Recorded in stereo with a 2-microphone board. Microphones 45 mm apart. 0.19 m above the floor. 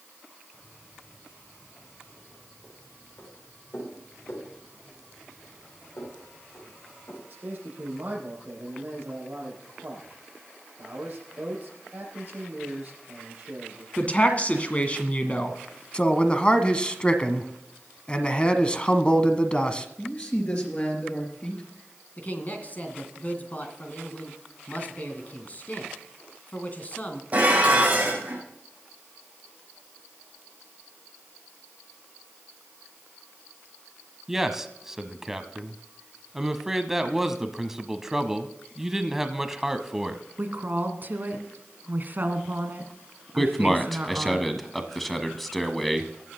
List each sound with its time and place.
0.5 s footsteps: 60° left (ahead or behind), 5 m; by 7.2 s 75° left (ahead or behind), 8 m
7.3 s a man speaking: 35° right (ahead or behind), 6 m
14.0 s a woman speaking: 30° left (ahead or behind), 1.8 m
15.9 s a man speaking: 20° left (ahead or behind), 1.2 m
20.0 s a man speaking: 30° left (ahead or behind), 3.5 m
22.2 s a man speaking: 35° left (ahead or behind), 2 m
27.3 s dishes clattering: 30° right (ahead or behind), 5 m
34.3 s a man speaking: 10° right (ahead or behind), 1.0 m
40.4 s a woman speaking: 45° right (ahead or behind), 2.0 m
43.4 s a man speaking: 5° left (ahead or behind), 1.3 m